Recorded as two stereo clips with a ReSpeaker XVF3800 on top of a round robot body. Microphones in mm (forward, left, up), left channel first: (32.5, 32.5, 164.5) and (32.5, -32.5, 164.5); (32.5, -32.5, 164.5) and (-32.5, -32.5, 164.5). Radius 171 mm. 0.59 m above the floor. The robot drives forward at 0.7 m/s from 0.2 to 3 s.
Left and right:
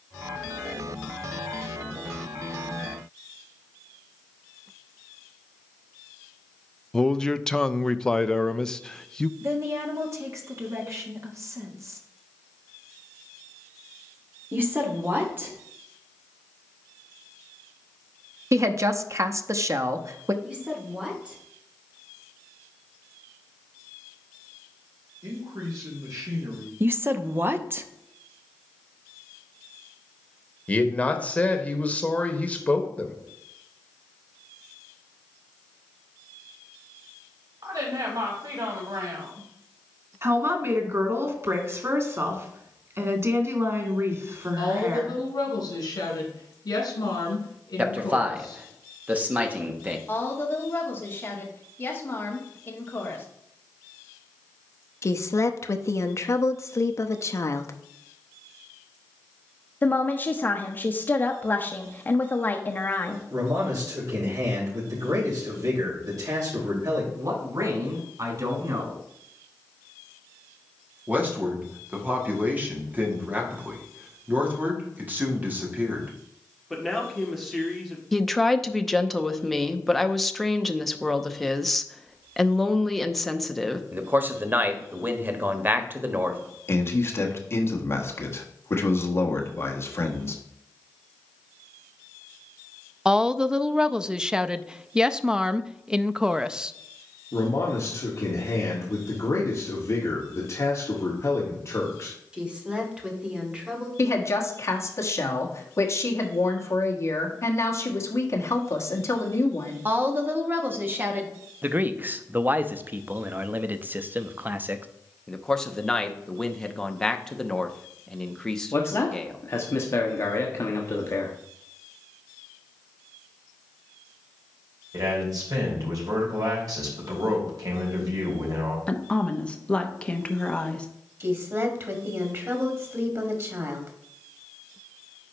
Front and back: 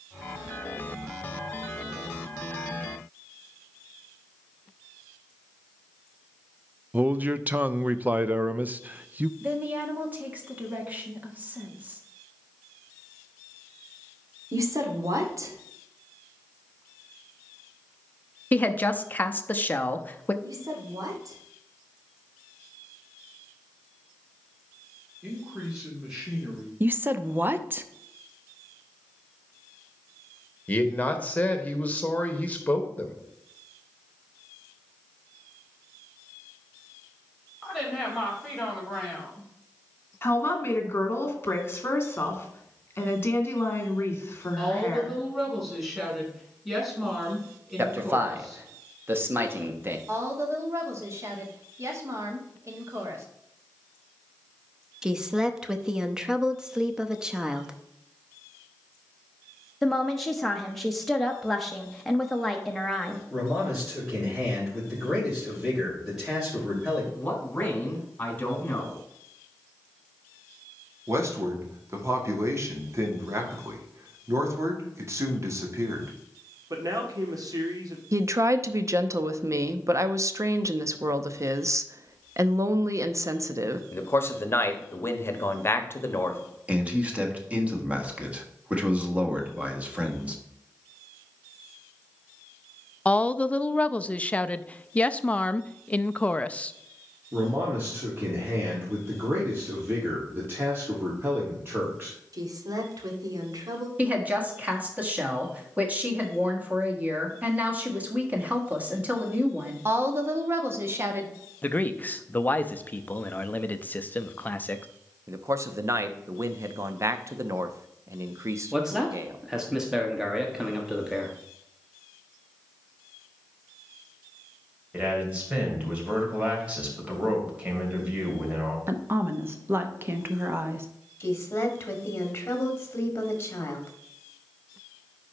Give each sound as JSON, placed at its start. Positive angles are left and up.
{"t": 6.9, "sound": "a man speaking", "azimuth_deg": 160, "distance_m": 0.6}
{"t": 9.4, "sound": "a woman speaking", "azimuth_deg": -125, "distance_m": 2.0}
{"t": 14.5, "sound": "a woman speaking", "azimuth_deg": -145, "distance_m": 1.8}
{"t": 18.5, "sound": "a woman speaking", "azimuth_deg": -60, "distance_m": 0.9}
{"t": 20.4, "sound": "a woman speaking", "azimuth_deg": -160, "distance_m": 2.5}
{"t": 25.2, "sound": "a man speaking", "azimuth_deg": -105, "distance_m": 2.5}
{"t": 26.8, "sound": "a woman speaking", "azimuth_deg": -130, "distance_m": 0.8}
{"t": 30.7, "sound": "a man speaking", "azimuth_deg": 40, "distance_m": 1.3}
{"t": 37.6, "sound": "a woman speaking", "azimuth_deg": -85, "distance_m": 4.0}
{"t": 40.2, "sound": "a woman speaking", "azimuth_deg": -50, "distance_m": 2.5}
{"t": 44.6, "sound": "a woman speaking", "azimuth_deg": 95, "distance_m": 3.5}
{"t": 47.8, "sound": "a man speaking", "azimuth_deg": -145, "distance_m": 1.5}
{"t": 50.1, "sound": "a woman speaking", "azimuth_deg": 140, "distance_m": 2.5}
{"t": 55.0, "sound": "a woman speaking", "azimuth_deg": 105, "distance_m": 0.9}
{"t": 59.8, "sound": "a woman speaking", "azimuth_deg": 85, "distance_m": 1.0}
{"t": 63.3, "sound": "a man speaking", "azimuth_deg": -95, "distance_m": 4.0}
{"t": 67.1, "sound": "a man speaking", "azimuth_deg": -65, "distance_m": 4.0}
{"t": 71.1, "sound": "a man speaking", "azimuth_deg": -150, "distance_m": 2.0}
{"t": 76.7, "sound": "a man speaking", "azimuth_deg": 180, "distance_m": 2.0}
{"t": 78.1, "sound": "a woman speaking", "azimuth_deg": 175, "distance_m": 0.8}
{"t": 83.9, "sound": "a man speaking", "azimuth_deg": -40, "distance_m": 1.4}
{"t": 86.7, "sound": "a man speaking", "azimuth_deg": 120, "distance_m": 1.7}
{"t": 93.0, "sound": "a woman speaking", "azimuth_deg": -30, "distance_m": 0.6}
{"t": 97.3, "sound": "a man speaking", "azimuth_deg": 130, "distance_m": 1.7}
{"t": 102.3, "sound": "a woman speaking", "azimuth_deg": -165, "distance_m": 1.9}
{"t": 104.0, "sound": "a woman speaking", "azimuth_deg": 120, "distance_m": 1.9}
{"t": 109.8, "sound": "a woman speaking", "azimuth_deg": -140, "distance_m": 1.5}
{"t": 111.6, "sound": "a man speaking", "azimuth_deg": -45, "distance_m": 0.8}
{"t": 115.3, "sound": "a man speaking", "azimuth_deg": 170, "distance_m": 0.8}
{"t": 118.7, "sound": "a man speaking", "azimuth_deg": 105, "distance_m": 1.3}
{"t": 124.9, "sound": "a man speaking", "azimuth_deg": -110, "distance_m": 3.0}
{"t": 128.9, "sound": "a woman speaking", "azimuth_deg": 155, "distance_m": 1.1}
{"t": 131.2, "sound": "a woman speaking", "azimuth_deg": -55, "distance_m": 2.0}